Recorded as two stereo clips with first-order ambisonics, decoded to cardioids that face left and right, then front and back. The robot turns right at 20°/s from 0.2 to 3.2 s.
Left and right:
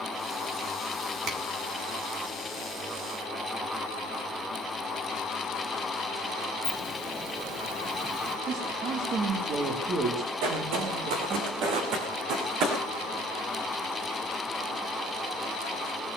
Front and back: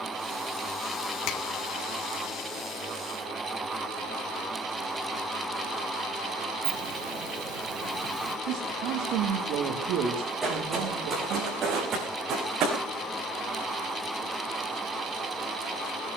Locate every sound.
1.3 s a finger snap: 35° right, 2 m
6.6 s a hiss: 160° left, 1.1 m
8.5 s a man speaking: 145° right, 2 m
10.4 s footsteps: 95° right, 6 m; by 12.8 s 130° right, 5.5 m